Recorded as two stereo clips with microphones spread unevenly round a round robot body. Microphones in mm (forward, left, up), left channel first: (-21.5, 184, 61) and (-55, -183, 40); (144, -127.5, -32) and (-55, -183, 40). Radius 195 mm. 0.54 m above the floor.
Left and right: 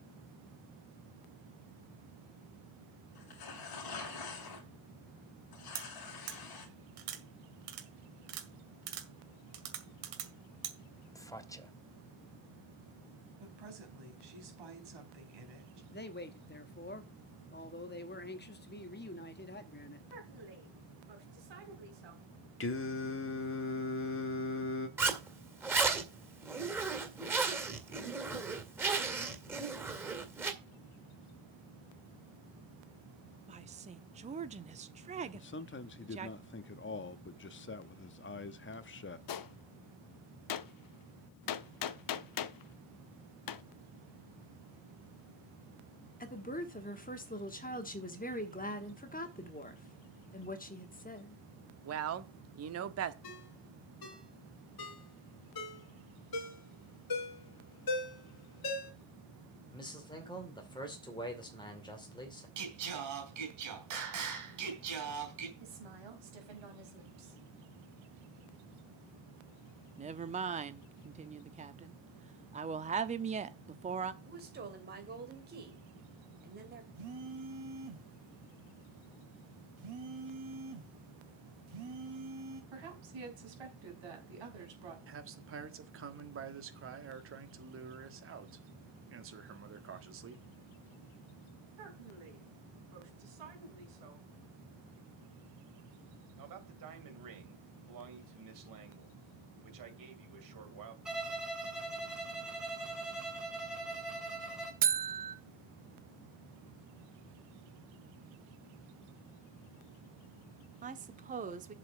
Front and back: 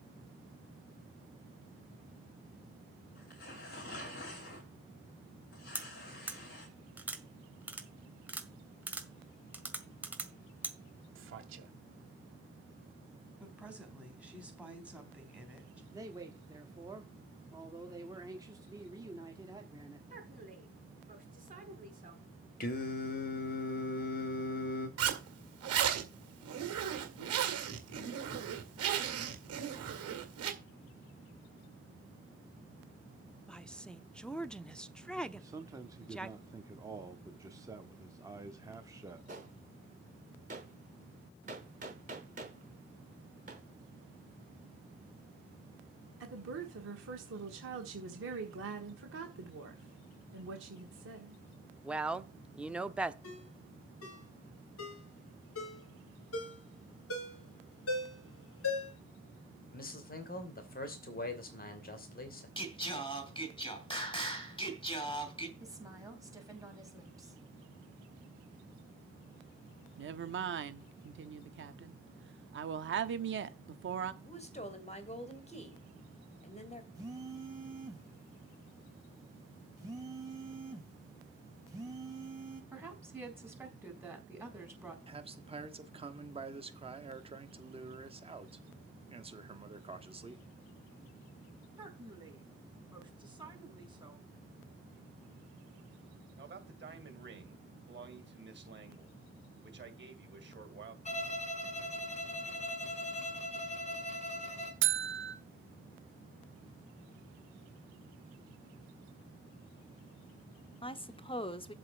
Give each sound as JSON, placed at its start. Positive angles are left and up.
{"t": 3.1, "sound": "tearing paper", "azimuth_deg": 55, "distance_m": 2.5}
{"t": 5.8, "sound": "cutlery clinking", "azimuth_deg": -80, "distance_m": 1.9}
{"t": 11.2, "sound": "a man speaking", "azimuth_deg": 165, "distance_m": 0.8}
{"t": 13.4, "sound": "a woman speaking", "azimuth_deg": -75, "distance_m": 4.0}
{"t": 15.9, "sound": "a man speaking", "azimuth_deg": 95, "distance_m": 1.1}
{"t": 20.1, "sound": "a woman speaking", "azimuth_deg": -110, "distance_m": 4.5}
{"t": 22.6, "sound": "singing", "azimuth_deg": 30, "distance_m": 1.2}
{"t": 25.0, "sound": "a zipper", "azimuth_deg": -175, "distance_m": 2.0}
{"t": 33.5, "sound": "a woman speaking", "azimuth_deg": -40, "distance_m": 0.8}
{"t": 35.3, "sound": "a man speaking", "azimuth_deg": 95, "distance_m": 0.6}
{"t": 39.3, "sound": "a gunshot", "azimuth_deg": 120, "distance_m": 0.6}
{"t": 46.2, "sound": "a woman speaking", "azimuth_deg": 150, "distance_m": 1.4}
{"t": 51.8, "sound": "a woman speaking", "azimuth_deg": -65, "distance_m": 0.9}
{"t": 53.2, "sound": "a ringtone", "azimuth_deg": 45, "distance_m": 2.5}
{"t": 59.7, "sound": "a man speaking", "azimuth_deg": 5, "distance_m": 2.5}
{"t": 62.6, "sound": "singing", "azimuth_deg": -50, "distance_m": 3.0}
{"t": 65.6, "sound": "a woman speaking", "azimuth_deg": -85, "distance_m": 4.5}
{"t": 70.0, "sound": "a woman speaking", "azimuth_deg": -150, "distance_m": 0.9}
{"t": 74.2, "sound": "a woman speaking", "azimuth_deg": -30, "distance_m": 2.5}
{"t": 77.0, "sound": "a phone buzzing", "azimuth_deg": -85, "distance_m": 4.0}
{"t": 82.7, "sound": "a woman speaking", "azimuth_deg": -80, "distance_m": 4.5}
{"t": 85.1, "sound": "a man speaking", "azimuth_deg": -90, "distance_m": 1.4}
{"t": 91.8, "sound": "a woman speaking", "azimuth_deg": -90, "distance_m": 4.5}
{"t": 96.4, "sound": "a man speaking", "azimuth_deg": -125, "distance_m": 2.5}
{"t": 101.0, "sound": "a violin", "azimuth_deg": -10, "distance_m": 2.0}
{"t": 104.8, "sound": "a buzzer", "azimuth_deg": -165, "distance_m": 0.7}
{"t": 110.8, "sound": "a woman speaking", "azimuth_deg": -30, "distance_m": 1.0}